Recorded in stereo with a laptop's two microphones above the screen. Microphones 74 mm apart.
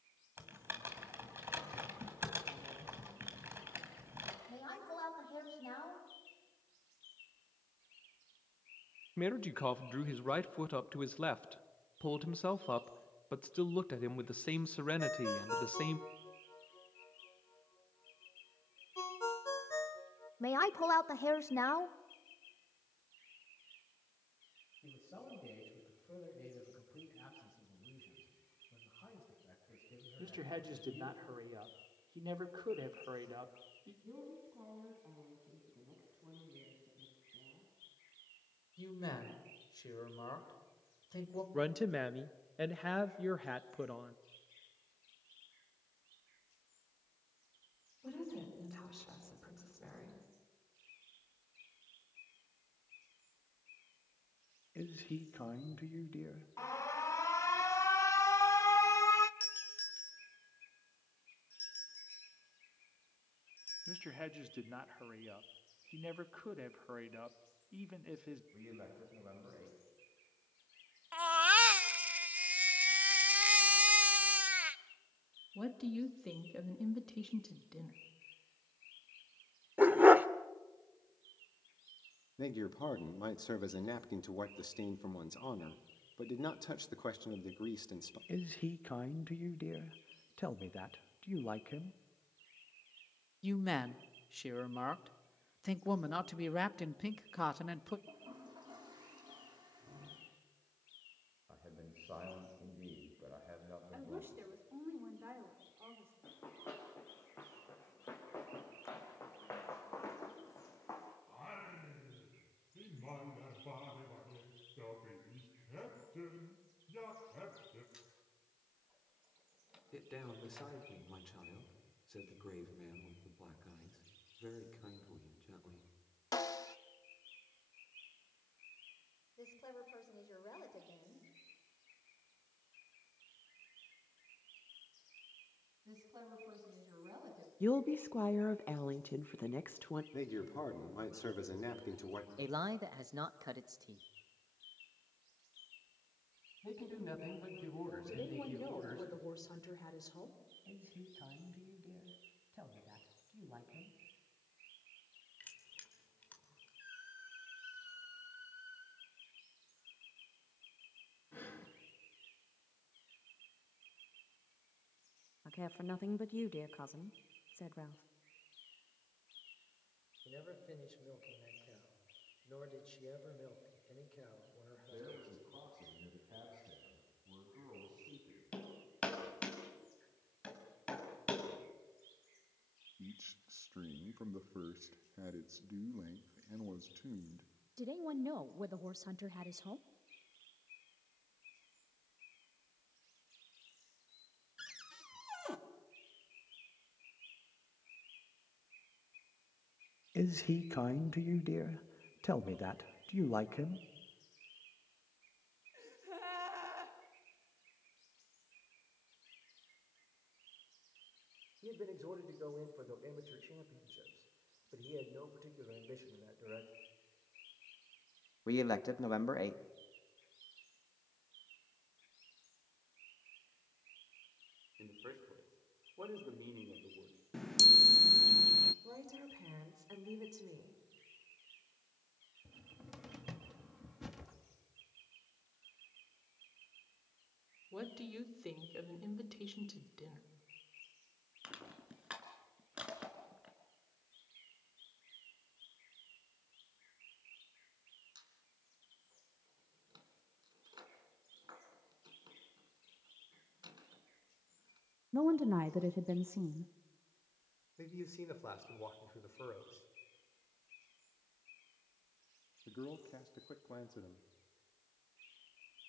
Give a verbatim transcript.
May I pull out the hairs now? Merdyakov drew his right foot up to his left, pulled himself up, but still looked at him with the same serenity and the same... May I pull out the hairs now? He was so engaged with the further aid of a complete absence of illusions, when the highest effect was given her... Mister Hedges did not hurry up. He never could have hurried up. You'll be tired and waiting for the next twenty years, said Missus Bear. You men, she remarked, think what... Run to Mammy and have your hat put on. What is it, Natasha, said Princess Mary. Is he kind to you, dear? Mister Hedges did not hurry up. He never could have hurried up, even if his... Re-elected November eighth. What do you think of an invitation to dinner? Beg your pardon might serve as a napkin to wipe the stain from one's honor, but did not touch the question of the greased and sp... Is he kind to you, dear? Tell me that. Do you like him? You men, she remarked, think woman ought to be wrapped in pink cotton and put... I have been silent indeed, but I have not been... I wish there was only one dialect of all the speech. Mal der Badewanne, da bin ich Captain, ja Captain. Sit down beside me, my child, said the grave man with the black eyes, very kindly and gently. This clever person is your relative, then? This clever person is your relative. You'll be Squire of Allington for the next twenty... Beg your pardon might serve as a napkin to wipe... A lie that has not cut its teeth. They can do nothing but give orders. Did anyone know orders. Where the horse hunter had his home? Is he kind to you, dear? Tell me that. Do you like him? I care for nothing but you, dear cousin, said Ralph. He never finished milking that cow, nor did she ever milk any cow when her husband... There was a crossing near the cab stand where a girl was sleeping. Each string from the first had its due length and was tuned. Did anyone know where the horse hunter had his home? Is he kind to you, dear? Tell me that. Do you like him? He had been exhorted to go in for the amateur championships, but he had no particular ambition in that direction. Re-elected November eighth. In the first place, what is the meaning of the word? Write to her parents and leave it to me. What do you think of an invitation to dinner? No one denied that it had been seen. Maybe you've seen the Flaskin walking through the furrows. The girl cast a quick glance at him.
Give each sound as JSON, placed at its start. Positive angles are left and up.
{"t": 0.4, "sound": "typing on a keyboard", "side_deg": -35, "distance_m": 3.5}
{"t": 4.5, "sound": "a woman speaking", "side_deg": 70, "distance_m": 7.0}
{"t": 9.2, "sound": "a man speaking", "side_deg": 20, "distance_m": 0.8}
{"t": 15.0, "sound": "a ringtone", "side_deg": 40, "distance_m": 2.5}
{"t": 20.4, "sound": "a woman speaking", "side_deg": 40, "distance_m": 0.6}
{"t": 24.8, "sound": "a man speaking", "side_deg": 25, "distance_m": 6.0}
{"t": 30.2, "sound": "a man speaking", "side_deg": -80, "distance_m": 2.0}
{"t": 34.0, "sound": "a woman speaking", "side_deg": -30, "distance_m": 8.0}
{"t": 38.8, "sound": "a man speaking", "side_deg": 65, "distance_m": 4.0}
{"t": 41.5, "sound": "a woman speaking", "side_deg": -5, "distance_m": 0.8}
{"t": 48.0, "sound": "a woman speaking", "side_deg": 0, "distance_m": 6.0}
{"t": 54.8, "sound": "a man speaking", "side_deg": 30, "distance_m": 1.4}
{"t": 56.6, "sound": "an alarm", "side_deg": 40, "distance_m": 0.7}
{"t": 59.4, "sound": "a doorbell", "side_deg": 25, "distance_m": 4.0}
{"t": 63.9, "sound": "a man speaking", "side_deg": -15, "distance_m": 1.3}
{"t": 68.5, "sound": "a man speaking", "side_deg": -40, "distance_m": 6.0}
{"t": 71.1, "sound": "a baby crying", "side_deg": -20, "distance_m": 0.5}
{"t": 75.5, "sound": "a woman speaking", "side_deg": 5, "distance_m": 1.1}
{"t": 79.8, "sound": "a dog barking", "side_deg": -25, "distance_m": 0.6}
{"t": 82.4, "sound": "a man speaking", "side_deg": 65, "distance_m": 1.2}
{"t": 88.3, "sound": "a man speaking", "side_deg": 20, "distance_m": 0.9}
{"t": 93.4, "sound": "a man speaking", "side_deg": 0, "distance_m": 1.0}
{"t": 98.1, "sound": "a toilet flushing", "side_deg": -85, "distance_m": 8.5}
{"t": 101.5, "sound": "a man speaking", "side_deg": -25, "distance_m": 4.5}
{"t": 103.9, "sound": "a woman speaking", "side_deg": -30, "distance_m": 3.5}
{"t": 106.2, "sound": "running footsteps", "side_deg": 35, "distance_m": 5.5}
{"t": 111.3, "sound": "singing", "side_deg": 5, "distance_m": 5.0}
{"t": 117.9, "sound": "a squeak", "side_deg": -5, "distance_m": 5.0}
{"t": 119.9, "sound": "a man speaking", "side_deg": 5, "distance_m": 3.0}
{"t": 126.3, "sound": "a snare drum", "side_deg": 55, "distance_m": 0.9}
{"t": 129.4, "sound": "a woman speaking", "side_deg": 65, "distance_m": 3.0}
{"t": 135.8, "sound": "a woman speaking", "side_deg": -65, "distance_m": 10.0}
{"t": 137.6, "sound": "a woman speaking", "side_deg": 25, "distance_m": 0.7}
{"t": 140.1, "sound": "a man speaking", "side_deg": 50, "distance_m": 2.5}
{"t": 142.4, "sound": "a man speaking", "side_deg": -60, "distance_m": 0.9}
{"t": 146.6, "sound": "a man speaking", "side_deg": 55, "distance_m": 8.0}
{"t": 148.1, "sound": "a woman speaking", "side_deg": 55, "distance_m": 3.5}
{"t": 150.7, "sound": "a man speaking", "side_deg": -25, "distance_m": 5.0}
{"t": 155.4, "sound": "crushing", "side_deg": 20, "distance_m": 2.5}
{"t": 156.8, "sound": "a squeak", "side_deg": -25, "distance_m": 8.0}
{"t": 161.3, "sound": "breathing", "side_deg": 30, "distance_m": 1.7}
{"t": 165.4, "sound": "a woman speaking", "side_deg": 25, "distance_m": 0.7}
{"t": 170.2, "sound": "a man speaking", "side_deg": 10, "distance_m": 3.5}
{"t": 174.9, "sound": "a man speaking", "side_deg": -75, "distance_m": 6.0}
{"t": 178.5, "sound": "hammering", "side_deg": 15, "distance_m": 6.0}
{"t": 183.0, "sound": "a man speaking", "side_deg": -45, "distance_m": 1.3}
{"t": 187.8, "sound": "a woman speaking", "side_deg": -55, "distance_m": 0.8}
{"t": 194.6, "sound": "a cupboard door", "side_deg": -10, "distance_m": 1.9}
{"t": 200.2, "sound": "a man speaking", "side_deg": 40, "distance_m": 0.8}
{"t": 205.7, "sound": "a gasp", "side_deg": -45, "distance_m": 2.5}
{"t": 211.6, "sound": "a man speaking", "side_deg": -50, "distance_m": 3.5}
{"t": 218.5, "sound": "a man speaking", "side_deg": 55, "distance_m": 1.2}
{"t": 224.8, "sound": "a man speaking", "side_deg": -65, "distance_m": 3.5}
{"t": 227.3, "sound": "a chime", "side_deg": 5, "distance_m": 0.8}
{"t": 228.8, "sound": "a woman speaking", "side_deg": -60, "distance_m": 3.0}
{"t": 232.4, "sound": "a cupboard door", "side_deg": -5, "distance_m": 1.4}
{"t": 237.7, "sound": "a woman speaking", "side_deg": -5, "distance_m": 3.0}
{"t": 241.4, "sound": "crushing", "side_deg": -15, "distance_m": 2.5}
{"t": 248.2, "sound": "a squeak", "side_deg": -80, "distance_m": 3.0}
{"t": 255.1, "sound": "a woman speaking", "side_deg": -35, "distance_m": 0.6}
{"t": 257.8, "sound": "a man speaking", "side_deg": 35, "distance_m": 2.5}
{"t": 262.7, "sound": "a man speaking", "side_deg": 65, "distance_m": 1.1}